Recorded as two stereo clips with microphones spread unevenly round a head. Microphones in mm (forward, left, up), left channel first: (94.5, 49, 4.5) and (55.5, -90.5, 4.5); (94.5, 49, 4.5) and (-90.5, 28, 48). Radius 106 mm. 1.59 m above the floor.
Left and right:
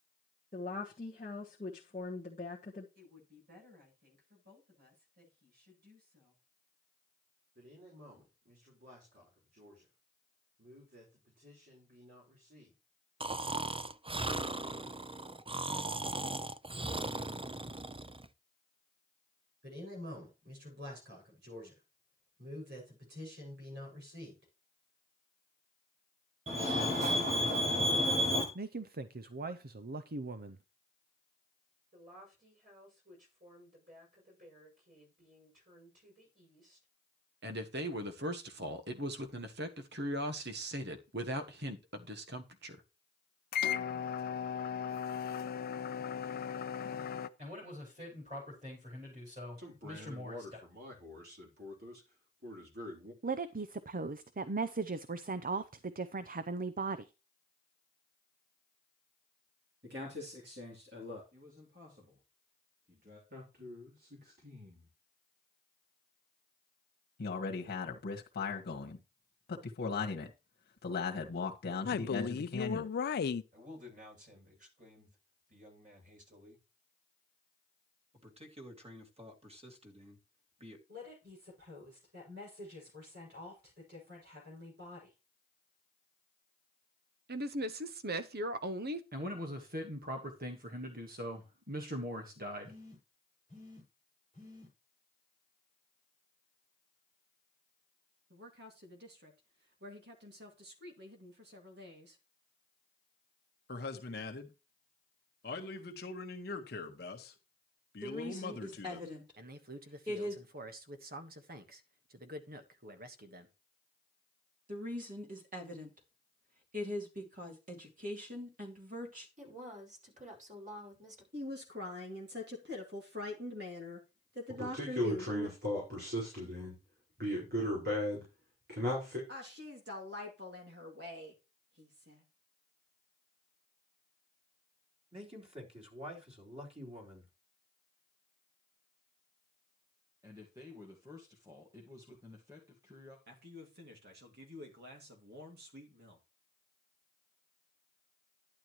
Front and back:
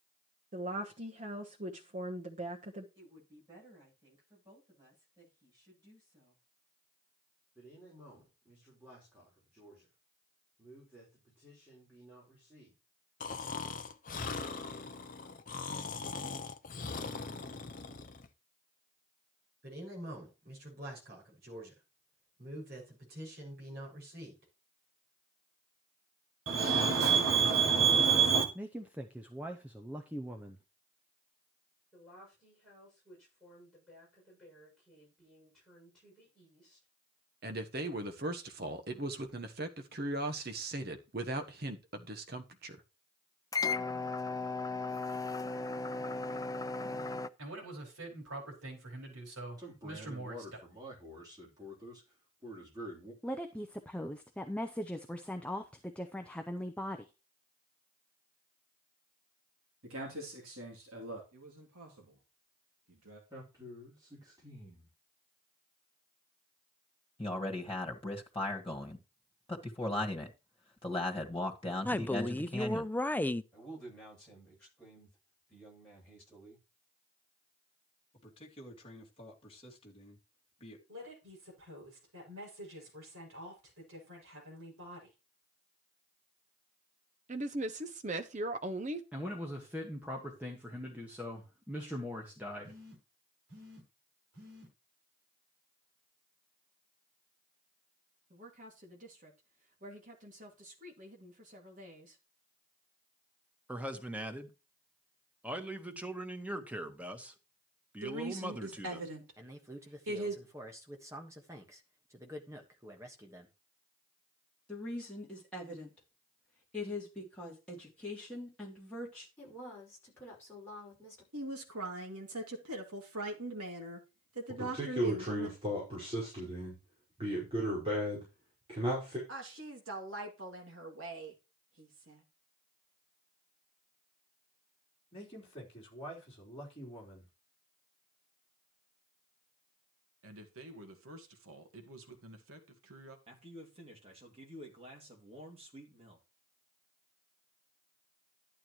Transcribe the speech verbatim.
The lofty house which formed the back of the It would be better, I think, for both of us that he should do so. But in a moment, Mister Glasscock of Georgia moved that the petition be not received. But in a moment, Mister Glasscock of Georgia moved that the petition be not received. Make him think his wife is a lucky woman. The lofty house which formed the back of the barricade being turned to the east. And if they were the first to fall, it was with an effect of curiosity sated, without hint of discomfiture. And when it was a fit and proper thing for him to do so, Mister Morris water for my horse, said Porthos, for it is very warm. Let it be supposed that messages were sent off to the different heavenly body. The Countess exchanged a look. It was impossible. He dropped. Chapter sixteen. He already had a brisk fire going, but before lighting it, the lad had walked down to I the edge of the canyon. I believe you were right. I will denounce him, exclaimed the young man hastily. A particular train of thought persisted in, be it... Let it be supposed that messages were sent off to the different heavenly body. And is Missus Smith your only... And when it was a fit and proper thing for him to do so, Mister Morris died. The workhouse to the district, where he kept himself discreetly hidden for several days. Her husband added, I leave the children in your care, Bess. Be the a little mother to evident. them. And they flew to the fields is... and forests with songs of thanks to the good Nook who had rescued them. The reason is evident. It is because education and virtue... It was to put up so long with Mister He was crying in such a pitiful, frightened manner that the a doctor... A particular train of thought persisted in, be it good or bad, cannot fit... Oh, she's delightful in her way, he said. Make him think his wife is a lucky woman. And if they were the first to fall, it was with an effect of curiosity. After you have finished, I shall give you a glass of warm, sweet milk.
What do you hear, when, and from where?
0.5 s a woman speaking: 135° left, 1.2 m
3.0 s a woman speaking: 100° right, 9.5 m
7.5 s a man speaking: 90° right, 4.5 m
13.2 s snoring: 50° right, 0.5 m
19.6 s a man speaking: 125° right, 6.5 m
26.5 s a fire alarm: 160° right, 1.8 m
28.6 s a man speaking: 95° right, 0.5 m
31.9 s a woman speaking: 80° right, 6.5 m
37.4 s a man speaking: 125° right, 1.1 m
43.5 s a microwave: 85° left, 0.6 m
47.4 s a man speaking: 165° right, 5 m
49.6 s a man speaking: 100° right, 3.5 m
53.2 s a woman speaking: 80° right, 0.6 m
59.8 s a man speaking: 145° right, 3 m
61.3 s a man speaking: 160° right, 2.5 m
63.3 s a man speaking: 100° right, 3.5 m
67.2 s a man speaking: 80° left, 1.6 m
71.8 s a woman speaking: 85° left, 0.5 m
73.5 s a man speaking: 80° right, 7.5 m
78.1 s a man speaking: 60° right, 2.5 m
80.9 s a woman speaking: 140° right, 6.5 m
87.3 s a woman speaking: 120° right, 0.8 m
89.1 s a man speaking: 95° right, 1.5 m
92.6 s a phone buzzing: 160° right, 5 m
98.3 s a woman speaking: 120° right, 2.5 m
103.7 s a man speaking: 105° left, 1.4 m
108.0 s a woman speaking: 175° right, 3 m
109.4 s a man speaking: 100° right, 1.3 m
114.7 s a woman speaking: 80° right, 3 m
119.4 s a woman speaking: 75° right, 5.5 m
121.3 s a woman speaking: 150° right, 2.5 m
124.5 s a man speaking: 105° right, 5 m
129.3 s a woman speaking: 140° right, 2.5 m
135.1 s a man speaking: 60° right, 4 m
140.2 s a man speaking: 175° left, 1.7 m
143.3 s a man speaking: 110° right, 2.5 m